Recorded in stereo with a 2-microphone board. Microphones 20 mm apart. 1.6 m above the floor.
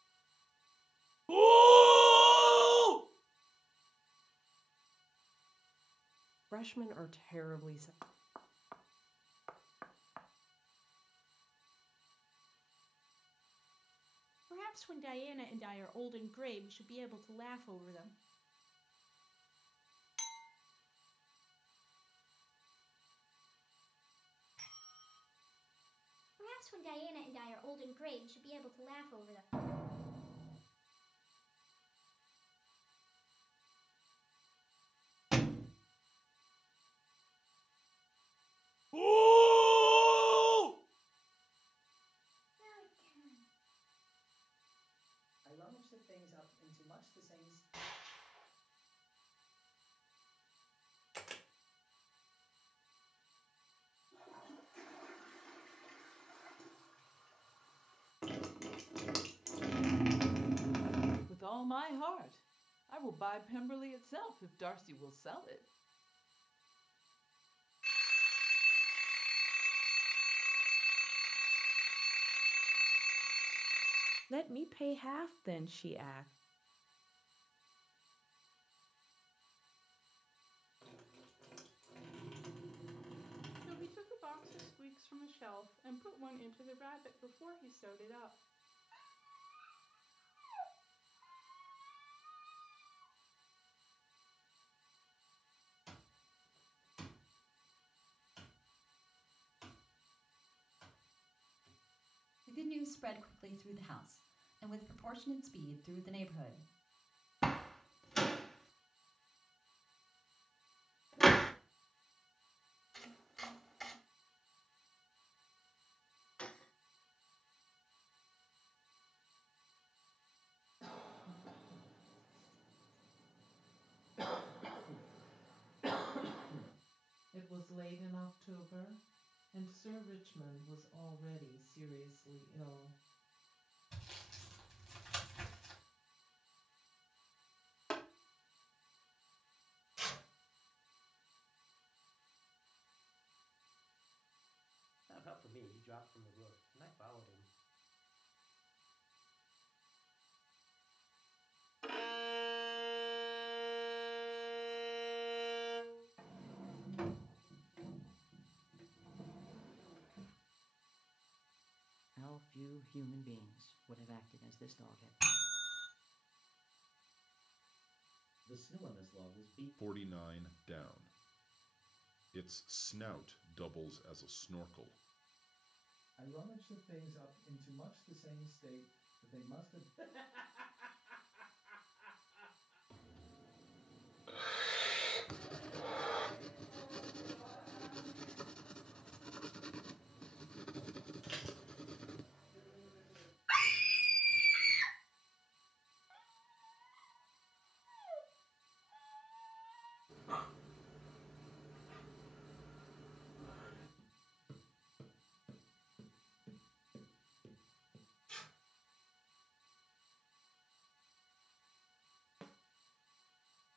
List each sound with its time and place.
1.3 s a scream: 75° right (ahead or behind), 0.7 m; by 3.0 s centre (ahead or behind), 1.2 m
6.5 s a woman speaking: 30° left (ahead or behind), 0.6 m
8.0 s knocking: 45° right (ahead or behind), 0.8 m
14.5 s a woman speaking: 5° right (ahead or behind), 0.8 m
20.2 s a clink: 5° right (ahead or behind), 1.4 m
24.6 s a bell: 15° left (ahead or behind), 2.5 m
26.4 s a woman speaking: centre (ahead or behind), 1.8 m
29.5 s a door slam: 65° right (ahead or behind), 2.5 m
35.3 s a thud: 15° right (ahead or behind), 1.1 m
38.9 s a scream: 50° left (ahead or behind), 0.8 m
42.6 s a child speaking: 10° right (ahead or behind), 4.5 m
45.4 s a man speaking: 5° right (ahead or behind), 4.5 m
47.7 s a gunshot: 20° right (ahead or behind), 4.5 m
51.1 s a camera shutter: 5° right (ahead or behind), 1.6 m
54.1 s a toilet flushing: 45° left (ahead or behind), 2.5 m
58.2 s dripping: 10° right (ahead or behind), 1.7 m
61.3 s a woman speaking: 35° left (ahead or behind), 0.9 m
67.8 s a phone ringing: 40° left (ahead or behind), 1.2 m
74.3 s a woman speaking: 5° left (ahead or behind), 0.5 m
80.8 s dripping: 20° left (ahead or behind), 3 m
83.7 s a woman speaking: 85° right, 1.2 m
88.9 s a squeak: 15° right (ahead or behind), 2.5 m
95.9 s an alarm clock: 5° right (ahead or behind), 3.5 m
102.5 s a woman speaking: 10° right (ahead or behind), 1.4 m
107.4 s a door slam: 5° left (ahead or behind), 1.1 m
112.9 s chopping: centre (ahead or behind), 1.7 m
116.4 s a gunshot: 80° left, 0.6 m
120.8 s a cough: centre (ahead or behind), 1.8 m
127.3 s a woman speaking: 20° left (ahead or behind), 2.5 m
133.9 s sawing: 10° left (ahead or behind), 3.5 m
137.9 s tapping: 50° left (ahead or behind), 2.0 m
140.0 s tearing paper: 20° right (ahead or behind), 1.6 m
145.1 s a man speaking: 80° left, 1.5 m
151.8 s a violin: 20° left (ahead or behind), 1.5 m
156.2 s a sliding door: 45° right (ahead or behind), 1.4 m
162.2 s a man speaking: 80° left, 1.0 m
165.2 s a bell: 15° right (ahead or behind), 1.6 m
168.5 s a man speaking: 65° right (ahead or behind), 3 m
169.8 s a man speaking: 25° left (ahead or behind), 0.6 m
176.2 s a man speaking: 65° right (ahead or behind), 2.5 m
180.0 s laughter: 25° right (ahead or behind), 3.5 m
182.9 s breathing: 70° left (ahead or behind), 2.5 m
185.3 s writing: 50° left (ahead or behind), 0.5 m
191.2 s dishes clattering: 5° right (ahead or behind), 3 m
193.5 s a scream: 65° left (ahead or behind), 2.5 m
196.1 s a squeak: 20° right (ahead or behind), 1.7 m
200.1 s breathing: 20° left (ahead or behind), 2.5 m
204.0 s footsteps: 20° left (ahead or behind), 3 m; by 208.1 s 40° right (ahead or behind), 2 m
208.3 s tearing paper: 55° left (ahead or behind), 3 m
212.4 s a snare drum: 5° right (ahead or behind), 0.7 m